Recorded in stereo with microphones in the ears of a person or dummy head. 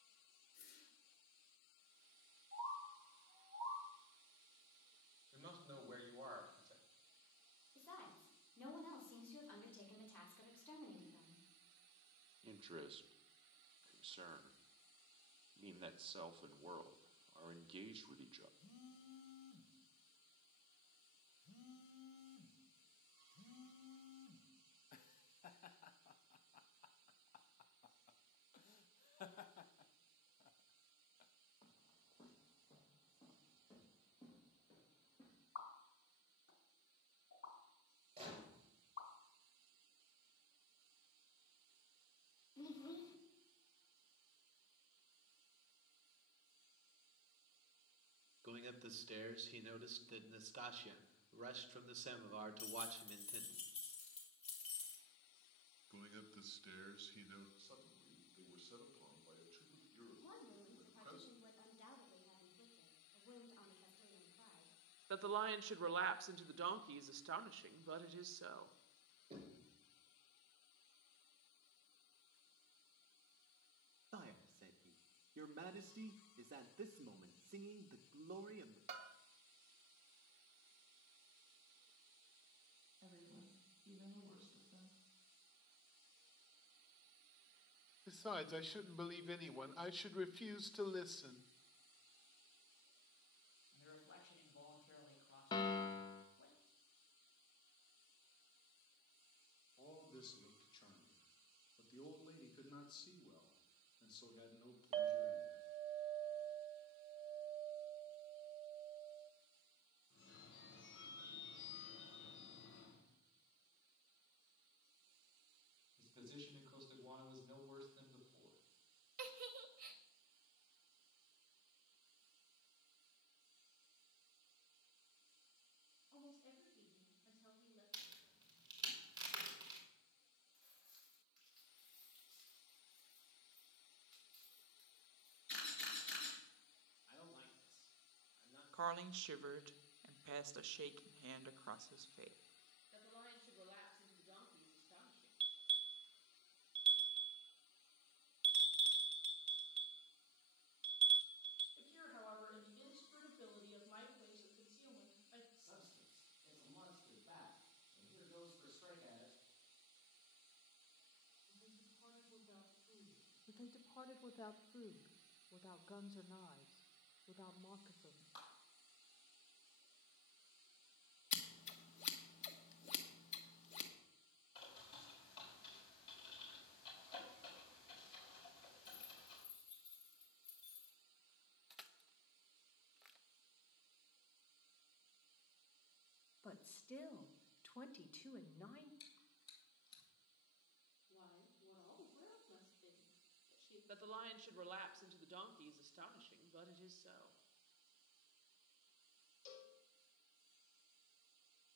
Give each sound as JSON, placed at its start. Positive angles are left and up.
{"t": 0.5, "sound": "a whoosh", "side_deg": 50, "distance_m": 1.3}
{"t": 2.5, "sound": "a bird", "side_deg": -30, "distance_m": 3.5}
{"t": 5.3, "sound": "a man speaking", "side_deg": -20, "distance_m": 3.5}
{"t": 7.8, "sound": "a woman speaking", "side_deg": 10, "distance_m": 5.0}
{"t": 12.4, "sound": "a man speaking", "side_deg": -30, "distance_m": 0.7}
{"t": 18.6, "sound": "a phone buzzing", "side_deg": 70, "distance_m": 1.1}
{"t": 24.9, "sound": "laughter", "side_deg": 45, "distance_m": 0.8}
{"t": 31.6, "sound": "footsteps", "side_deg": 25, "distance_m": 3.0}
{"t": 35.5, "sound": "a pop", "side_deg": 70, "distance_m": 3.5}
{"t": 38.2, "sound": "a gunshot", "side_deg": -30, "distance_m": 6.5}
{"t": 42.6, "sound": "a child speaking", "side_deg": 20, "distance_m": 2.0}
{"t": 48.4, "sound": "a man speaking", "side_deg": -40, "distance_m": 1.3}
{"t": 52.6, "sound": "keys jangling", "side_deg": 40, "distance_m": 3.5}
{"t": 55.9, "sound": "a man speaking", "side_deg": -60, "distance_m": 1.1}
{"t": 57.6, "sound": "a man speaking", "side_deg": -30, "distance_m": 2.5}
{"t": 60.2, "sound": "a woman speaking", "side_deg": 35, "distance_m": 3.5}
{"t": 65.1, "sound": "a woman speaking", "side_deg": -65, "distance_m": 0.7}
{"t": 69.3, "sound": "knocking", "side_deg": -35, "distance_m": 3.5}
{"t": 74.1, "sound": "a man speaking", "side_deg": -45, "distance_m": 0.5}
{"t": 78.9, "sound": "a bell", "side_deg": -40, "distance_m": 1.0}
{"t": 83.0, "sound": "a woman speaking", "side_deg": -40, "distance_m": 2.5}
{"t": 88.1, "sound": "a man speaking", "side_deg": 0, "distance_m": 0.6}
{"t": 93.7, "sound": "a man speaking", "side_deg": 65, "distance_m": 2.5}
{"t": 95.5, "sound": "a piano", "side_deg": 25, "distance_m": 1.1}
{"t": 99.8, "sound": "a man speaking", "side_deg": 30, "distance_m": 2.5}
{"t": 104.9, "sound": "a clink", "side_deg": -35, "distance_m": 0.7}
{"t": 110.1, "sound": "a phone ringing", "side_deg": 70, "distance_m": 3.5}
{"t": 116.0, "sound": "a man speaking", "side_deg": -25, "distance_m": 4.0}
{"t": 119.2, "sound": "a giggle", "side_deg": -50, "distance_m": 0.8}
{"t": 126.1, "sound": "a woman speaking", "side_deg": 25, "distance_m": 4.0}
{"t": 127.9, "sound": "a crack", "side_deg": -25, "distance_m": 2.5}
{"t": 130.5, "sound": "keys jangling", "side_deg": 0, "distance_m": 7.0}
{"t": 135.5, "sound": "a camera shutter", "side_deg": 5, "distance_m": 4.5}
{"t": 137.1, "sound": "a man speaking", "side_deg": 15, "distance_m": 3.5}
{"t": 138.7, "sound": "a woman speaking", "side_deg": -75, "distance_m": 0.6}
{"t": 142.9, "sound": "a woman speaking", "side_deg": -35, "distance_m": 3.5}
{"t": 145.4, "sound": "a bell", "side_deg": -35, "distance_m": 0.7}
{"t": 151.8, "sound": "a woman speaking", "side_deg": 10, "distance_m": 7.0}
{"t": 155.6, "sound": "a man speaking", "side_deg": -25, "distance_m": 4.5}
{"t": 161.5, "sound": "a woman speaking", "side_deg": 35, "distance_m": 5.5}
{"t": 163.5, "sound": "a woman speaking", "side_deg": 20, "distance_m": 0.6}
{"t": 168.3, "sound": "a clap", "side_deg": 20, "distance_m": 6.5}
{"t": 171.3, "sound": "scissors", "side_deg": 40, "distance_m": 1.3}
{"t": 174.6, "sound": "a bird", "side_deg": 30, "distance_m": 5.5}
{"t": 178.8, "sound": "keys jangling", "side_deg": 25, "distance_m": 4.0}
{"t": 181.7, "sound": "crushing", "side_deg": 0, "distance_m": 0.7}
{"t": 186.4, "sound": "a woman speaking", "side_deg": 10, "distance_m": 1.4}
{"t": 189.0, "sound": "chewing", "side_deg": 30, "distance_m": 2.0}
{"t": 191.1, "sound": "a woman speaking", "side_deg": 75, "distance_m": 4.0}
{"t": 193.9, "sound": "a woman speaking", "side_deg": -40, "distance_m": 1.3}
{"t": 199.4, "sound": "a cowbell", "side_deg": 45, "distance_m": 2.0}